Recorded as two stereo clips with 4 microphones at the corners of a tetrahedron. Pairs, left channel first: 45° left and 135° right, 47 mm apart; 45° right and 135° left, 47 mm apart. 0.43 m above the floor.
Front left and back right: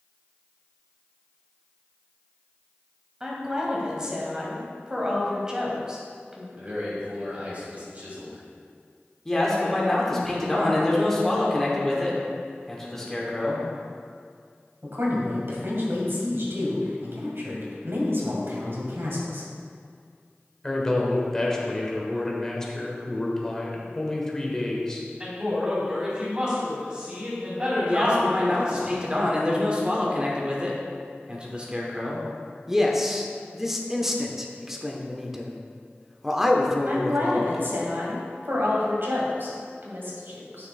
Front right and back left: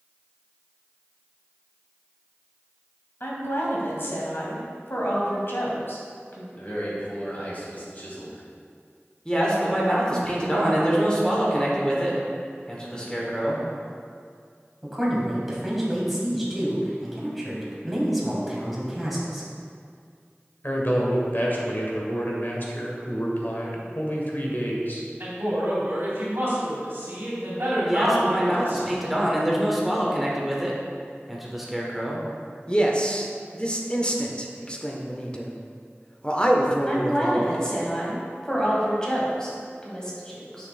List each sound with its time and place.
3.2 s a woman speaking: 65° right, 1.9 m
6.6 s a man speaking: 90° right, 3 m
9.2 s a man speaking: 20° right, 1.4 m
14.8 s a man speaking: 135° right, 2.5 m
20.6 s a man speaking: 30° right, 1.4 m
25.2 s a woman speaking: 160° left, 2 m
27.9 s a man speaking: 140° right, 1.2 m
32.7 s a man speaking: 65° right, 0.8 m
36.9 s a woman speaking: 115° right, 2 m